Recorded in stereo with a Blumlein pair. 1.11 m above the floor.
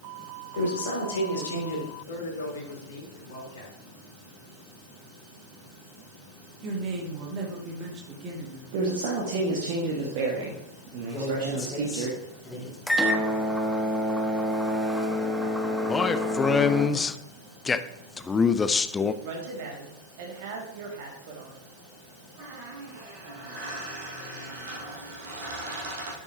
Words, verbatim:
There was a simultaneous change in third Adobe routine as well, Ken. Your name will never be mentioned again in the There was a simultaneous change in the bearing. And I go right in the speaker. My friends, get through the storm. Run to bed and have your hat put on.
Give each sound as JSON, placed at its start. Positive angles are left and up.
{"t": 0.5, "sound": "a man speaking", "azimuth_deg": 60, "distance_m": 3.5}
{"t": 1.9, "sound": "a man speaking", "azimuth_deg": 60, "distance_m": 4.5}
{"t": 6.6, "sound": "a man speaking", "azimuth_deg": -30, "distance_m": 3.0}
{"t": 8.7, "sound": "a man speaking", "azimuth_deg": -50, "distance_m": 1.8}
{"t": 11.1, "sound": "a man speaking", "azimuth_deg": 20, "distance_m": 3.0}
{"t": 12.9, "sound": "a microwave", "azimuth_deg": 5, "distance_m": 1.1}
{"t": 15.9, "sound": "a man speaking", "azimuth_deg": 15, "distance_m": 0.7}
{"t": 19.2, "sound": "a woman speaking", "azimuth_deg": -50, "distance_m": 3.0}
{"t": 22.4, "sound": "a squeak", "azimuth_deg": -50, "distance_m": 4.0}